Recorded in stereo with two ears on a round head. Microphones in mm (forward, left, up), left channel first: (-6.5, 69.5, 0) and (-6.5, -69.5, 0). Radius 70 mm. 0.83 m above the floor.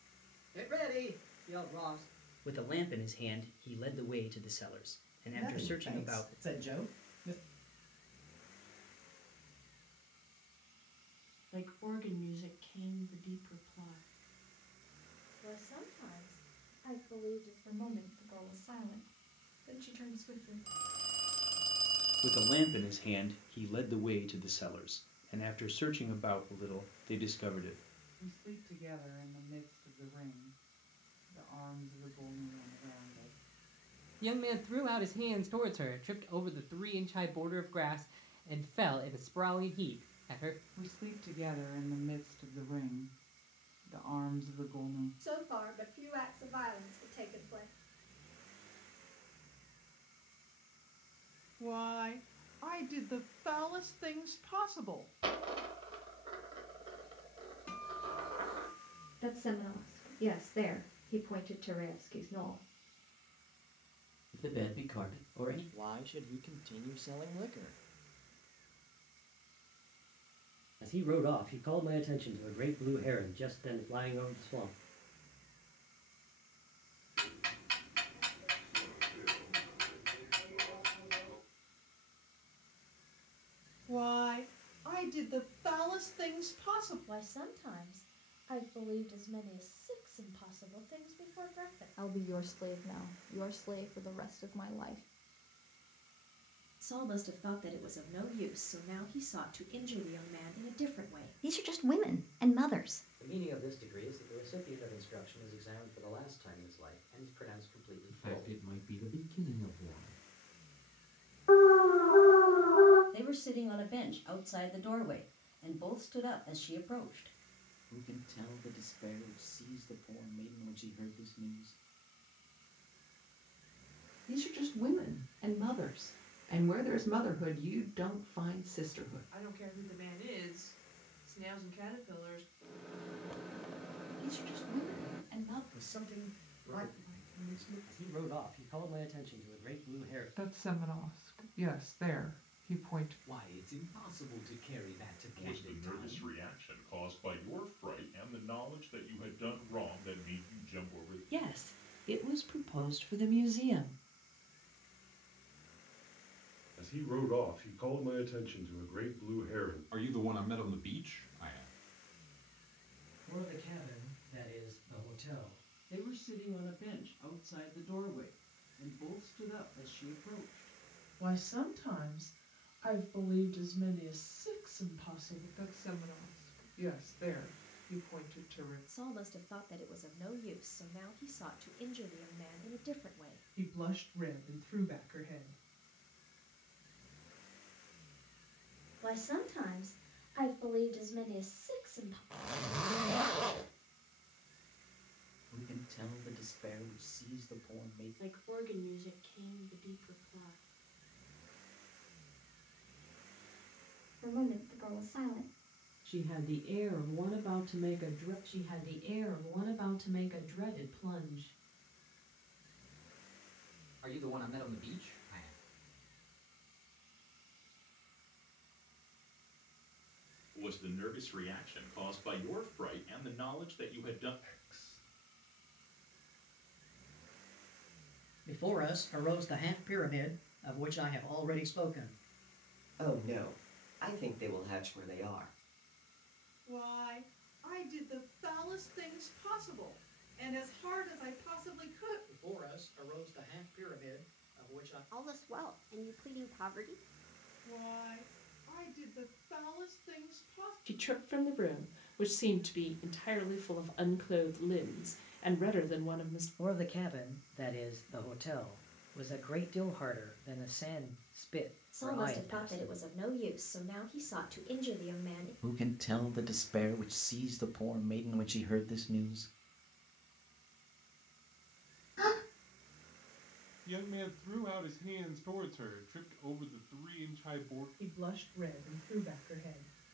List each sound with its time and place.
0.5 s a man speaking: 70° right (ahead or behind), 1.7 m
2.5 s a man speaking: 60° left (ahead or behind), 0.7 m
5.3 s a man speaking: 15° right (ahead or behind), 1.1 m
11.5 s a woman speaking: 45° left (ahead or behind), 1.4 m
15.4 s a woman speaking: 40° left (ahead or behind), 1.1 m
17.6 s a woman speaking: 65° right (ahead or behind), 1.8 m
20.7 s a phone ringing: 50° right (ahead or behind), 0.9 m
22.2 s a man speaking: 35° left (ahead or behind), 0.6 m
28.2 s a woman speaking: 75° right (ahead or behind), 2 m
34.2 s a man speaking: 25° right (ahead or behind), 0.5 m
40.8 s a woman speaking: 35° right (ahead or behind), 0.9 m
45.2 s a woman speaking: 60° right (ahead or behind), 2.5 m
51.6 s a woman speaking: 10° right (ahead or behind), 0.5 m
55.2 s a dropped coin: 35° right (ahead or behind), 1.0 m
57.7 s a guitar: 10° left (ahead or behind), 0.8 m
59.2 s a woman speaking: 50° left (ahead or behind), 1.0 m
64.3 s a man speaking: 25° left (ahead or behind), 0.9 m
65.7 s a man speaking: 35° right (ahead or behind), 0.6 m
70.8 s a man speaking: 60° right (ahead or behind), 0.6 m
77.2 s ticking: 65° right (ahead or behind), 1.5 m
83.9 s a woman speaking: 30° right (ahead or behind), 1.2 m
87.1 s a woman speaking: 30° right (ahead or behind), 0.9 m
92.0 s a woman speaking: 20° left (ahead or behind), 0.5 m
96.8 s a woman speaking: 65° right (ahead or behind), 1.2 m
101.4 s a woman speaking: centre (ahead or behind), 0.6 m
103.2 s a man speaking: 35° left (ahead or behind), 2.0 m
108.1 s a man speaking: 25° left (ahead or behind), 2 m
111.5 s an alarm: 40° left (ahead or behind), 0.6 m
113.1 s a woman speaking: 25° left (ahead or behind), 1.6 m
117.9 s a man speaking: 40° left (ahead or behind), 1.1 m
124.3 s a woman speaking: 30° right (ahead or behind), 0.9 m
129.3 s a woman speaking: 60° right (ahead or behind), 1.9 m
132.6 s a microwave: centre (ahead or behind), 0.5 m
134.2 s a woman speaking: 55° right (ahead or behind), 2.5 m
135.7 s a man speaking: 75° right (ahead or behind), 2 m
137.9 s a man speaking: 20° right (ahead or behind), 0.9 m
140.4 s a woman speaking: 10° right (ahead or behind), 0.9 m
143.3 s a man speaking: 20° left (ahead or behind), 1.2 m
145.4 s a man speaking: 20° left (ahead or behind), 1.6 m
151.3 s a woman speaking: 40° right (ahead or behind), 0.7 m
156.8 s a man speaking: 10° left (ahead or behind), 1.4 m
159.9 s a man speaking: 45° right (ahead or behind), 1.1 m
163.3 s a man speaking: 55° right (ahead or behind), 2.5 m
165.9 s a woman speaking: 15° left (ahead or behind), 1.7 m
171.2 s a woman speaking: 60° right (ahead or behind), 2.5 m
175.6 s a woman speaking: 55° left (ahead or behind), 1.5 m
178.9 s a woman speaking: 5° left (ahead or behind), 0.9 m
183.6 s a woman speaking: 65° right (ahead or behind), 2.5 m
189.0 s a woman speaking: 70° right (ahead or behind), 2 m
192.3 s a zipper: 5° right (ahead or behind), 0.6 m
195.5 s a man speaking: 5° left (ahead or behind), 1.3 m
198.2 s a woman speaking: 65° right (ahead or behind), 1.9 m
204.2 s a woman speaking: 65° right (ahead or behind), 2 m
206.1 s a woman speaking: 35° right (ahead or behind), 0.7 m
208.4 s a woman speaking: 70° right (ahead or behind), 2.5 m
214.0 s a man speaking: 60° right (ahead or behind), 2.5 m
220.6 s a man speaking: 35° left (ahead or behind), 1.6 m
224.4 s whispering: 35° left (ahead or behind), 2 m
228.5 s a man speaking: 60° left (ahead or behind), 1.0 m
233.0 s a man speaking: 50° right (ahead or behind), 1.9 m
236.7 s a woman speaking: 65° right (ahead or behind), 2.5 m
242.3 s a man speaking: 60° right (ahead or behind), 2.5 m
245.1 s a woman speaking: 15° right (ahead or behind), 0.5 m
247.7 s a woman speaking: 45° left (ahead or behind), 1.0 m
250.9 s a woman speaking: 45° left (ahead or behind), 0.8 m
256.6 s a man speaking: 10° left (ahead or behind), 0.7 m
261.9 s a woman speaking: centre (ahead or behind), 1.1 m
265.6 s a man speaking: 5° right (ahead or behind), 0.7 m
272.2 s a gasp: 55° left (ahead or behind), 1.7 m
273.9 s a man speaking: 30° right (ahead or behind), 0.8 m
278.0 s a woman speaking: 65° right (ahead or behind), 2.5 m